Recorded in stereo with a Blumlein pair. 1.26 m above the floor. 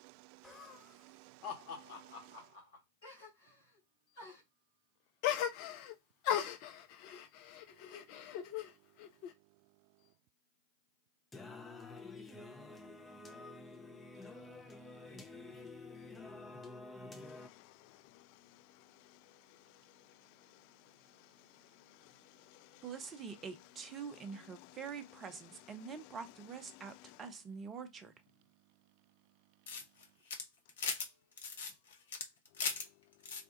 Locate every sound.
0.4 s laughter: 20° left, 1.3 m; by 2.8 s 75° left, 1.8 m
3.0 s a gasp: 70° left, 2.5 m
5.2 s a gasp: 45° left, 0.5 m
11.3 s singing: 10° left, 0.6 m
22.8 s a woman speaking: 25° right, 0.6 m
29.7 s a camera shutter: 65° left, 0.8 m